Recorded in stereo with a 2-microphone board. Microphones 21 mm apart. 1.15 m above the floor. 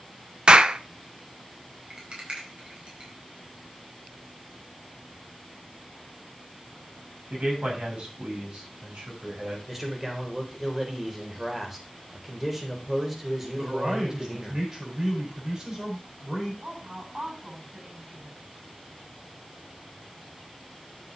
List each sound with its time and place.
0.5 s a clap: 50° right (ahead or behind), 0.7 m
1.9 s a rattle: 55° right (ahead or behind), 4.5 m
7.3 s a man speaking: 65° right (ahead or behind), 7.5 m
9.7 s a man speaking: 10° right (ahead or behind), 3.5 m
13.6 s a man speaking: 30° right (ahead or behind), 4.5 m
16.6 s a woman speaking: 30° right (ahead or behind), 8 m